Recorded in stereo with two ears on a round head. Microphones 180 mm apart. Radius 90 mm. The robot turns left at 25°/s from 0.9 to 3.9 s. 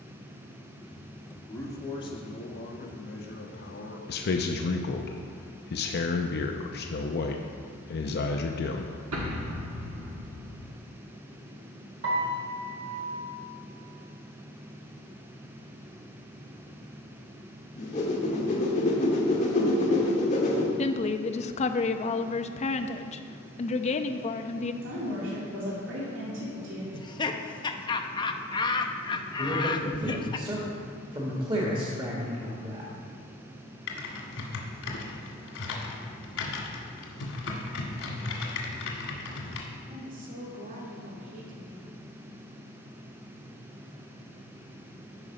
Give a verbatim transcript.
Brute force is no longer the measure of power. His face is wrinkled, his hair and beard are snow white, and his eyes are dim. Simply the discovery of Oliver's parentage, and regaining for him the time worship was of great antiquity. Where did you get it, sir? From the clearest fragment of that. I'm so glad you don't hate me.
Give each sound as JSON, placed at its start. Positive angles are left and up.
{"t": 1.5, "sound": "a man speaking", "azimuth_deg": 165, "distance_m": 1.7}
{"t": 4.1, "sound": "a man speaking", "side_deg": 50, "distance_m": 0.6}
{"t": 9.1, "sound": "an explosion", "side_deg": -75, "distance_m": 1.5}
{"t": 12.0, "sound": "a piano", "side_deg": -65, "distance_m": 2.0}
{"t": 17.8, "sound": "a whoosh", "side_deg": 35, "distance_m": 1.6}
{"t": 20.8, "sound": "a woman speaking", "side_deg": 30, "distance_m": 0.6}
{"t": 24.8, "sound": "a woman speaking", "side_deg": -60, "distance_m": 2.5}
{"t": 26.9, "sound": "laughter", "side_deg": 20, "distance_m": 0.7}
{"t": 29.4, "sound": "a man speaking", "side_deg": -25, "distance_m": 1.5}
{"t": 33.9, "sound": "typing on a keyboard", "side_deg": 70, "distance_m": 1.7}
{"t": 39.9, "sound": "a woman speaking", "side_deg": -40, "distance_m": 2.5}